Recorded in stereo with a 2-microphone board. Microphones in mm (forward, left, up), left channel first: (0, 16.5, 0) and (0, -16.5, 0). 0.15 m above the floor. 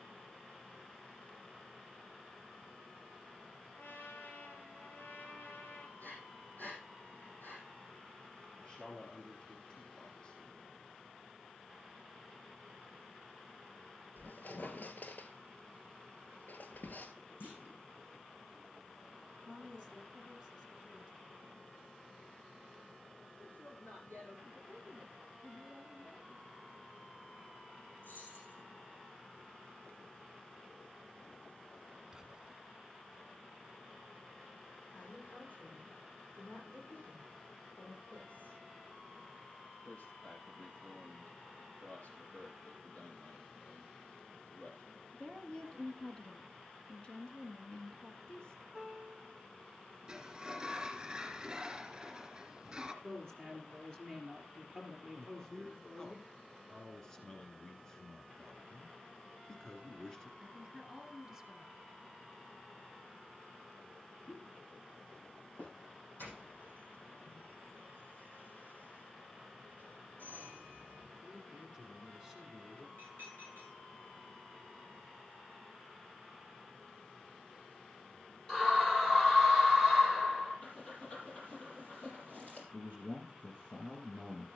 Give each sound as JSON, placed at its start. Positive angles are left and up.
{"t": 3.8, "sound": "a trumpet", "side_deg": 65, "distance_m": 3.0}
{"t": 6.0, "sound": "breathing", "side_deg": 70, "distance_m": 5.0}
{"t": 8.6, "sound": "a man speaking", "side_deg": 25, "distance_m": 3.5}
{"t": 14.2, "sound": "a squeak", "side_deg": 65, "distance_m": 1.0}
{"t": 17.4, "sound": "a clunk", "side_deg": 80, "distance_m": 7.0}
{"t": 19.4, "sound": "a woman speaking", "side_deg": 0, "distance_m": 1.1}
{"t": 23.4, "sound": "a woman speaking", "side_deg": 70, "distance_m": 9.0}
{"t": 28.0, "sound": "keys jangling", "side_deg": 65, "distance_m": 7.5}
{"t": 32.1, "sound": "whispering", "side_deg": -20, "distance_m": 1.4}
{"t": 34.9, "sound": "a woman speaking", "side_deg": 60, "distance_m": 7.5}
{"t": 39.9, "sound": "a man speaking", "side_deg": 50, "distance_m": 6.0}
{"t": 45.1, "sound": "a woman speaking", "side_deg": 30, "distance_m": 1.5}
{"t": 48.7, "sound": "a piano", "side_deg": 50, "distance_m": 4.0}
{"t": 50.1, "sound": "a sliding door", "side_deg": -20, "distance_m": 1.9}
{"t": 53.0, "sound": "a woman speaking", "side_deg": 20, "distance_m": 3.0}
{"t": 55.2, "sound": "a man speaking", "side_deg": 15, "distance_m": 1.9}
{"t": 60.4, "sound": "a woman speaking", "side_deg": -10, "distance_m": 2.0}
{"t": 64.3, "sound": "a pop", "side_deg": 85, "distance_m": 9.0}
{"t": 66.2, "sound": "a doorbell", "side_deg": 75, "distance_m": 9.0}
{"t": 71.2, "sound": "a man speaking", "side_deg": 5, "distance_m": 2.0}
{"t": 73.0, "sound": "dishes clattering", "side_deg": 85, "distance_m": 8.0}
{"t": 78.5, "sound": "a scream", "side_deg": 20, "distance_m": 4.5}
{"t": 80.6, "sound": "breathing", "side_deg": 45, "distance_m": 5.5}
{"t": 82.7, "sound": "a man speaking", "side_deg": 50, "distance_m": 2.5}